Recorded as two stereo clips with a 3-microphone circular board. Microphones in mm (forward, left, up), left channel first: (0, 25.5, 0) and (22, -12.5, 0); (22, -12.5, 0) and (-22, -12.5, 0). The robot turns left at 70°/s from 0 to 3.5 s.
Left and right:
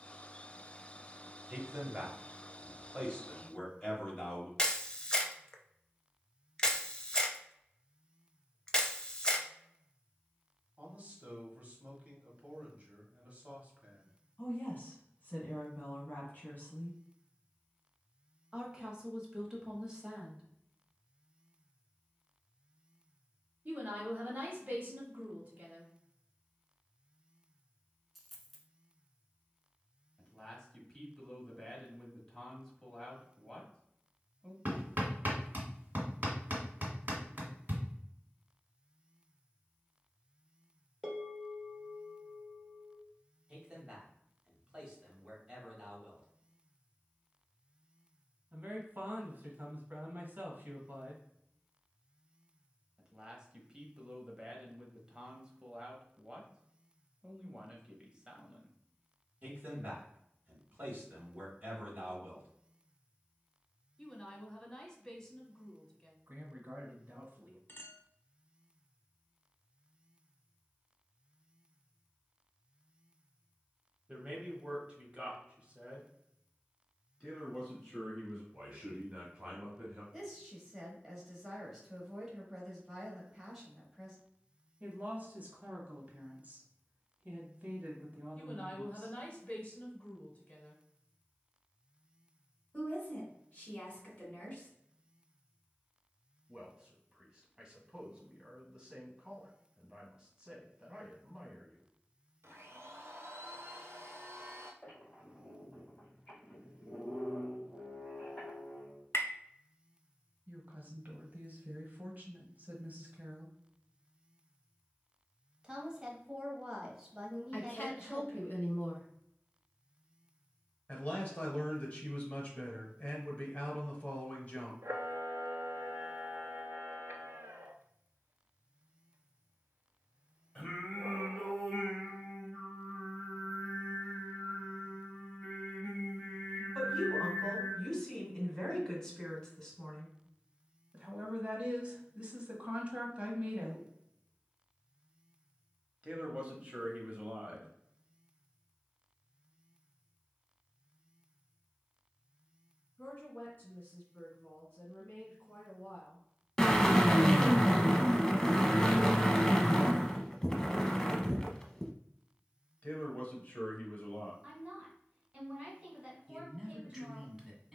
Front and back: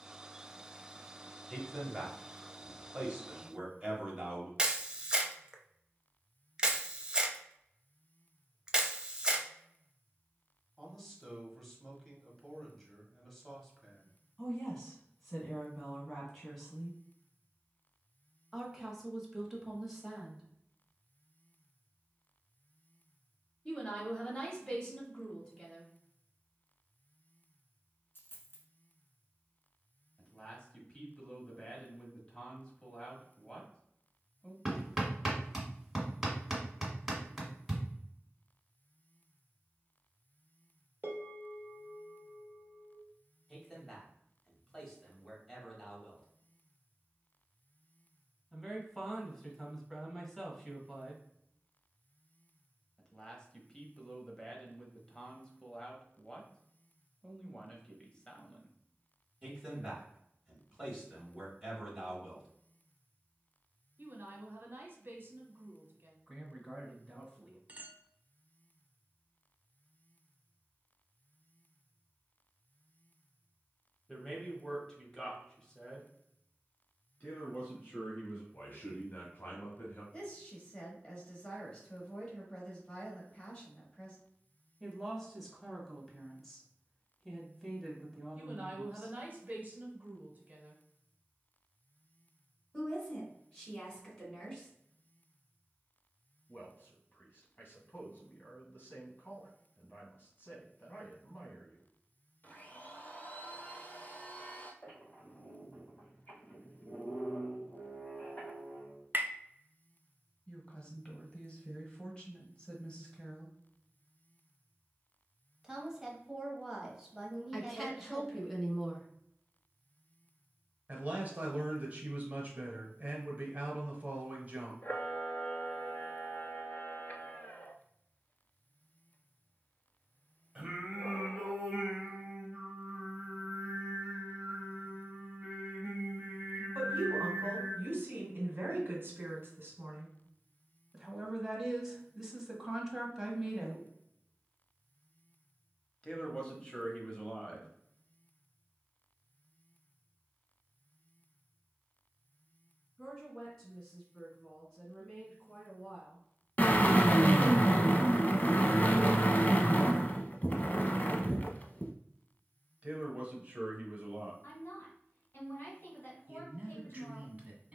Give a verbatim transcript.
Take them back. Place them wherever thou On the stove were smoking a porringer and a saucepan. Oh yes, said Arabella rapturously. Our castle was built upon the sand. You and I will have a nice basin of gruel together. At last you peep below the bed, and with the tongs pull out what? Oh. Take them back, and place them wherever thou wilt. I'm very fond of Sir Thomas Brown myself, she replied. At last you peep below the bed, and with the tongs pull out what? Only one of Gibbie Sowlin. Take them back, and place them wherever thou wilt. You and I will have a nice basin of gruel together. Graham regarded him doubtfully. There may be work to be got, she said. Taylor wasn't sure he was. Why should he not climb up and help? This, she said, as desirous to avoid her brother's violent passion at present. He had lost his clerical appearance. He had faded with the autumn. You and I will have a nice basin of gruel together. Who is it? She asked of the nurse. Well, Sir Priest, I suppose we are the same calling, and I must say that I admire you. Your cousin Dorothy is very fortunate, said Missus Carroll. Thomas had four wives, by whom he I had can't help you anymore. At last I learned that she was much better, and would be out on the following jump. But you, Uncle, you seem in very good spirits this morning. But however that is, this is the contract I've made out. Taylor wasn't sure he was alive. Georgia went to Missus Bergwald's and remained quite a while. Taylor wasn't sure he was alive. I'm not. And when I think of that poor paper doll...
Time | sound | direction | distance
1.5 | a man speaking | 80° right | 1.1 m
4.6 | a camera shutter | 155° left | 0.6 m
10.8 | a man speaking | 85° right | 1.2 m
14.4 | a woman speaking | 85° left | 1.8 m
18.5 | a woman speaking | 100° right | 1.3 m
23.6 | a woman speaking | 75° right | 1.2 m
28.1 | a dropped coin | 35° left | 1.0 m
30.2 | a man speaking | 55° left | 1.7 m
34.6 | hammering | 95° right | 1.6 m
41.0 | a bell | 135° right | 1.5 m
43.5 | a man speaking | 65° right | 1.6 m
48.5 | a man speaking | 85° right | 1.5 m
53.0 | a man speaking | 35° right | 1.0 m
59.4 | a man speaking | 100° right | 1.5 m
64.0 | a woman speaking | 160° right | 1.5 m
66.3 | a man speaking | 75° right | 1.6 m
67.7 | a clink | 135° left | 0.9 m
74.1 | a man speaking | 55° right | 1.4 m
77.2 | a man speaking | 45° left | 2.0 m
78.5 | a man speaking | 5° right | 1.3 m
80.1 | a woman speaking | 25° left | 1.4 m
84.8 | a woman speaking | 85° right | 1.6 m
88.3 | a woman speaking | 165° left | 1.3 m
92.7 | a woman speaking | 65° left | 2.5 m
96.5 | a man speaking | 15° left | 2 m
102.4 | a blender | 50° right | 0.9 m
104.8 | a squeak | 55° left | 2.5 m
109.1 | tapping | 140° left | 0.6 m
110.5 | a woman speaking | 55° right | 1.4 m
115.6 | a woman speaking | 115° right | 1.2 m
117.5 | a woman speaking | 90° left | 1.8 m
120.9 | a man speaking | 155° left | 1.2 m
124.8 | a camera shutter | 45° right | 0.6 m
130.6 | singing | 140° left | 1.5 m
136.8 | a woman speaking | 160° right | 2 m
140.9 | a woman speaking | 105° right | 1.1 m
146.0 | a man speaking | 45° right | 1.0 m
153.0 | a woman speaking | 75° left | 2 m
156.6 | a drill | 50° left | 0.6 m
162.8 | a man speaking | 140° left | 1.2 m
164.4 | a woman speaking | 10° left | 1.5 m
166.3 | a man speaking | 135° right | 1.6 m